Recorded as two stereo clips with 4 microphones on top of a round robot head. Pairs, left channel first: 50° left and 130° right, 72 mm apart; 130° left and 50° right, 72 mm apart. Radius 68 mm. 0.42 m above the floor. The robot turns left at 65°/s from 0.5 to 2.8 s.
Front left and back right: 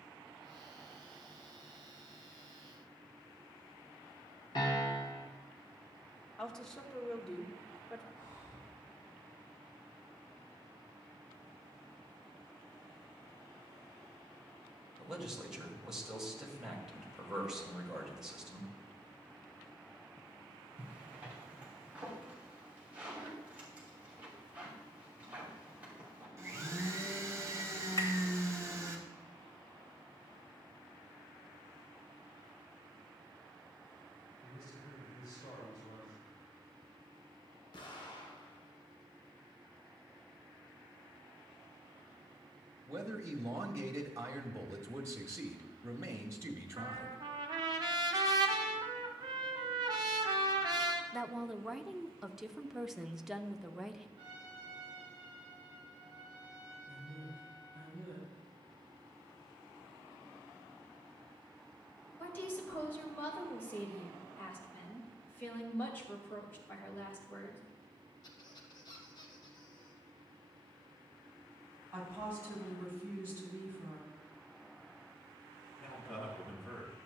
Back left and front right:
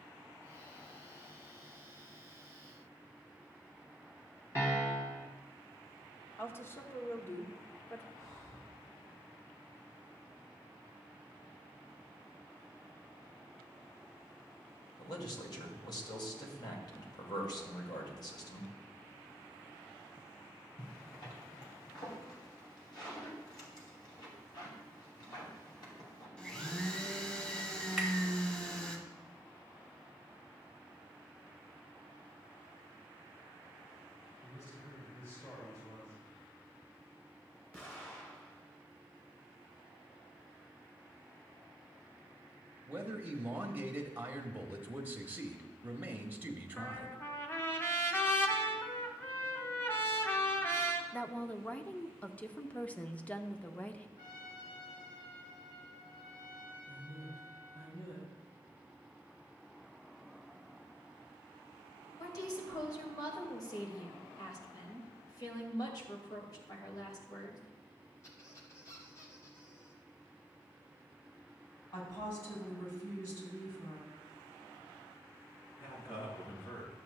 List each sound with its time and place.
4.5 s a piano: 80° left, 1.8 m
6.4 s a woman speaking: 125° left, 1.2 m
8.1 s breathing: 95° left, 5 m
15.0 s a man speaking: 145° left, 2 m
20.8 s a zipper: 160° left, 2.5 m
26.4 s a blender: 160° right, 1.9 m
28.0 s tapping: 35° left, 1.6 m
34.4 s a man speaking: 85° left, 5 m
37.7 s an explosion: 65° left, 2 m
42.9 s a man speaking: 105° right, 1.1 m
46.8 s a trumpet: 165° right, 0.9 m
51.1 s a woman speaking: 150° left, 0.7 m
54.2 s a trumpet: 155° left, 5 m
56.9 s a man speaking: 160° left, 5 m
62.2 s a woman speaking: 110° left, 2.5 m
68.2 s a squeak: 80° left, 1.7 m
71.9 s a woman speaking: 165° left, 4 m
75.8 s a man speaking: 130° left, 5 m